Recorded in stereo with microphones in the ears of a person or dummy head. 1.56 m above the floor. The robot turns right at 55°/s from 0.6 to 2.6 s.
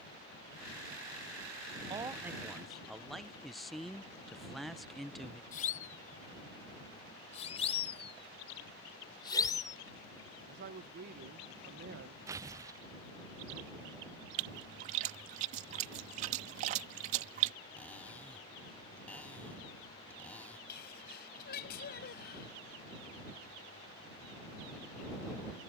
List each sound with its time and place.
1.9 s a man speaking: 35° right; by 5.4 s 5° left
5.5 s a siren: 45° left (ahead or behind); by 9.8 s 20° left (ahead or behind)
10.5 s a man speaking: 55° right (ahead or behind)
12.3 s tearing paper: 25° right (ahead or behind)
14.4 s a splash: 35° right (ahead or behind)
17.8 s cutlery clinking: 5° left (ahead or behind)
20.7 s a sneeze: 55° left (ahead or behind)